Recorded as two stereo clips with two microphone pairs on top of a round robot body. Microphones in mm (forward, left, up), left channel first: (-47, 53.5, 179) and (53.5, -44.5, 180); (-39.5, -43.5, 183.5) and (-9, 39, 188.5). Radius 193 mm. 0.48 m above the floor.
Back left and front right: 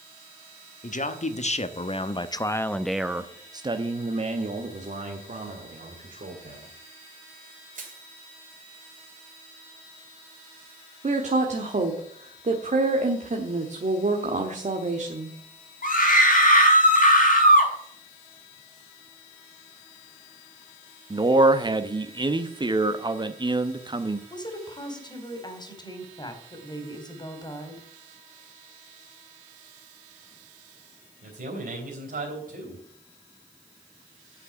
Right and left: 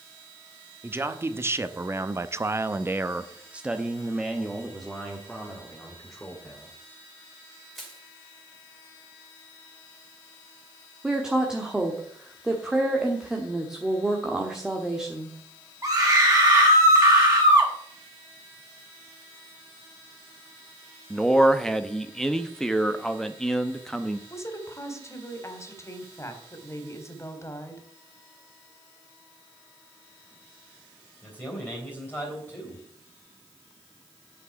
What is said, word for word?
He jockeyed the ship around by trial and error, studying the manual that was lying prominently on the control panel. We are taught to hope that prayer and penitence will work our salvation. Nor had he any fear of an end coming. Was it a positively ascertained fact that Lady Isabel died? It's the only name he's entitled to.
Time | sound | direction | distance
0.8 | a man speaking | 135° left | 1.6 m
7.8 | crushing | 25° right | 3 m
11.0 | a woman speaking | 15° right | 1.5 m
15.8 | a scream | 120° left | 5 m
21.1 | a man speaking | 35° right | 1.2 m
24.3 | a woman speaking | 165° right | 2.5 m
31.2 | a man speaking | 40° right | 3.5 m